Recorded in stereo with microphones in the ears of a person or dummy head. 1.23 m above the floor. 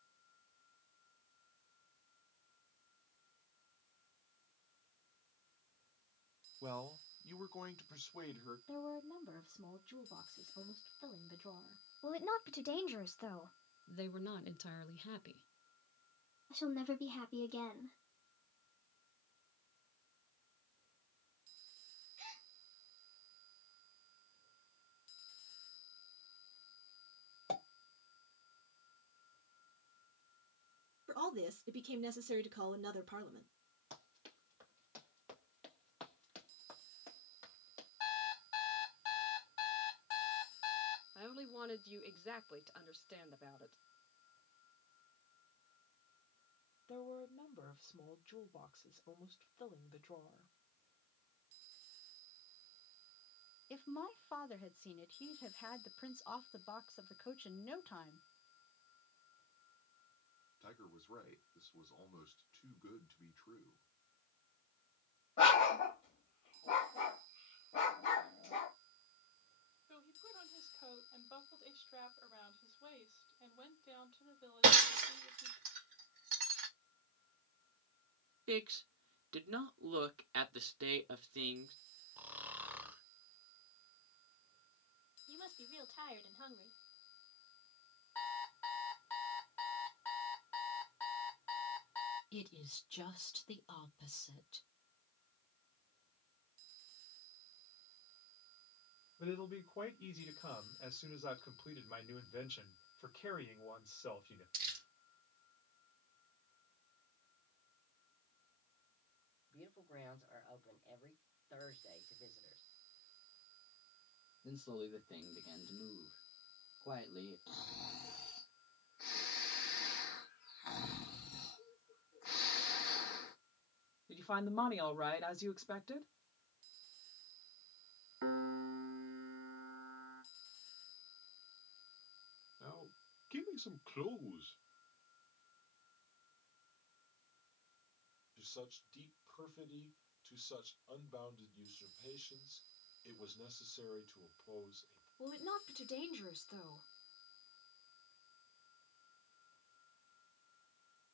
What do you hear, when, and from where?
6.6 s a man speaking: 20° right (ahead or behind), 0.6 m; by 8.6 s 25° left (ahead or behind), 1.5 m
8.7 s a woman speaking: 5° right (ahead or behind), 3 m
12.0 s a woman speaking: 15° left (ahead or behind), 0.6 m
13.9 s a woman speaking: 35° left (ahead or behind), 0.8 m
16.5 s a woman speaking: 15° left (ahead or behind), 2.5 m
22.2 s a gasp: 30° right (ahead or behind), 1.1 m
27.5 s a pop: 5° left (ahead or behind), 3.5 m
31.1 s a woman speaking: 60° right (ahead or behind), 0.6 m
33.9 s running footsteps: 25° right (ahead or behind), 1.8 m; by 37.9 s 20° left (ahead or behind), 3.5 m
38.0 s an alarm clock: 70° left (ahead or behind), 1.3 m
41.1 s a woman speaking: 5° right (ahead or behind), 1.1 m
46.9 s a woman speaking: 40° left (ahead or behind), 1.5 m
53.7 s a woman speaking: 10° left (ahead or behind), 0.8 m
60.6 s a man speaking: 20° left (ahead or behind), 2.5 m
65.4 s a dog barking: 30° left (ahead or behind), 1.4 m
69.9 s a woman speaking: centre (ahead or behind), 3.5 m
74.6 s breaking glass: 50° right (ahead or behind), 0.8 m
78.5 s a man speaking: 65° right (ahead or behind), 0.8 m
82.2 s snoring: 10° right (ahead or behind), 0.6 m
85.3 s a woman speaking: 10° right (ahead or behind), 2 m
88.2 s an alarm clock: 10° left (ahead or behind), 0.5 m
92.3 s a woman speaking: 35° left (ahead or behind), 1.4 m
99.2 s a man speaking: 25° left (ahead or behind), 2.5 m
104.5 s crumpling: 45° right (ahead or behind), 1.0 m
109.5 s a man speaking: 15° left (ahead or behind), 3.5 m
114.4 s a man speaking: 15° left (ahead or behind), 1.3 m
117.5 s snoring: 50° left (ahead or behind), 0.9 m
124.1 s a woman speaking: 20° left (ahead or behind), 1.5 m
128.2 s a piano: 70° right (ahead or behind), 0.6 m
132.6 s a man speaking: 15° left (ahead or behind), 1.4 m
138.4 s a man speaking: centre (ahead or behind), 3 m
145.2 s a woman speaking: 40° left (ahead or behind), 1.7 m